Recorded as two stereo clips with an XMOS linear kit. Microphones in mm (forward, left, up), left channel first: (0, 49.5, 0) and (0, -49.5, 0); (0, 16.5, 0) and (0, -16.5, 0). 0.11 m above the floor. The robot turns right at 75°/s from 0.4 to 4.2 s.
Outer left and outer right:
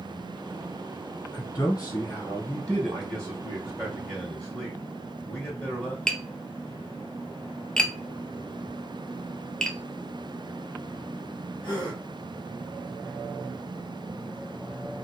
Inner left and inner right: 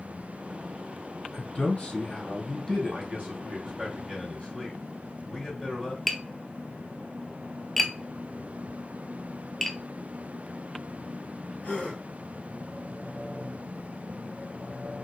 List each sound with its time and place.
1.3 s a man speaking: 70° left, 1.8 m; by 3.1 s 160° right, 1.8 m
2.9 s a man speaking: 75° right, 1.9 m; by 6.0 s 20° left, 1.9 m
6.1 s tapping: 10° left (ahead or behind), 0.5 m
11.6 s a gasp: 50° left (ahead or behind), 2 m